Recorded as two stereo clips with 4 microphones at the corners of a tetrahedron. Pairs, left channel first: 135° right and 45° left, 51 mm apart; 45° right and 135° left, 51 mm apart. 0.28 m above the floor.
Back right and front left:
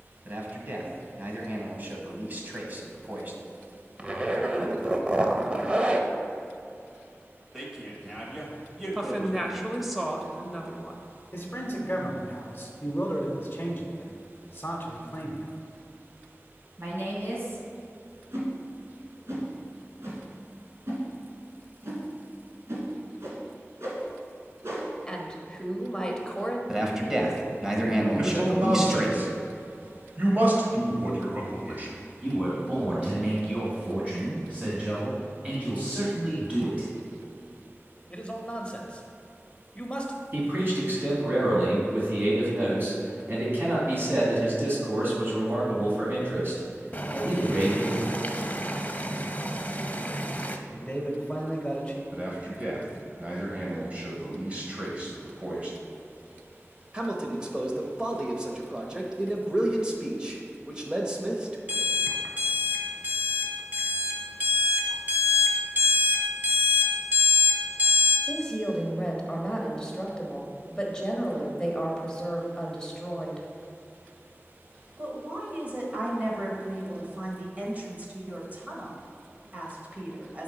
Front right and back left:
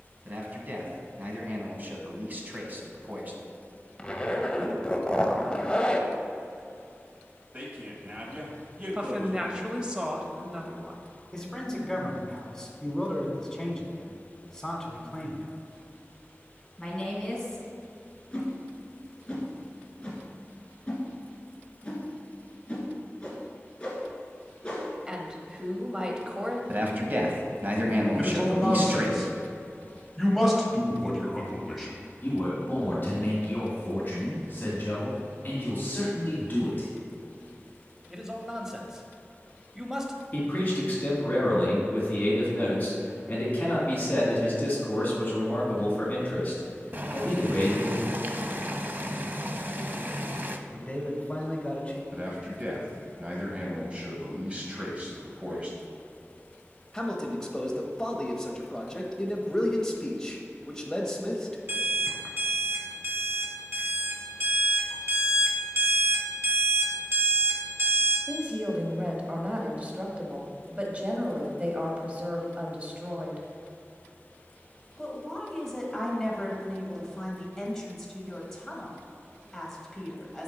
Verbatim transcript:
But after death, neither animal showed the least trace of the poison. They can't have you. Puffin naturally saw another one. His friends in Government House, bewildered at this change in him, sought to reclaim him. My name is... And who might court? But after death, neither animal showed the least trace. You must do what your uncle wished. You were born to make your fortune, said Joe, and you'll certainly do it. It is all nonsense. You must... He preached extemporarily with the aid of notes, and it cannot be said that his discourse was remarkable for interest. At any rate, David finally got a chance. But after death, neither animal showed the least trace of the poison. Hamilton exposed the folly of such a project in a brilliant speech, which led Smith to... Things yielding rent are not indestructible, but generally they are preserved undestroyed. But why is it I never been able to find the entrance to your tunnel? Asked Peter as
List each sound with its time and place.
0.2 s a man speaking: 90° left, 1.5 m
4.0 s a zipper: straight ahead, 0.7 m
7.5 s a man speaking: 120° left, 1.8 m
8.9 s a woman speaking: 130° left, 0.9 m
11.3 s a man speaking: 135° right, 1.0 m
16.8 s a woman speaking: 30° left, 2.5 m
18.3 s a whoosh: 25° left, 2.0 m
25.1 s a woman speaking: 175° left, 1.0 m
26.7 s a man speaking: 120° left, 1.3 m
28.1 s a man speaking: 50° left, 1.7 m
32.2 s a man speaking: 10° right, 1.9 m
38.1 s a man speaking: 160° right, 1.0 m
40.3 s a man speaking: 5° left, 3 m
46.9 s boiling: 175° left, 0.6 m
50.7 s a man speaking: 80° right, 1.2 m
52.1 s a man speaking: 85° left, 1.4 m
56.9 s a man speaking: 5° left, 0.9 m
61.7 s an alarm clock: 95° left, 1.4 m
68.3 s a woman speaking: 165° left, 1.3 m
75.0 s a woman speaking: 30° left, 1.6 m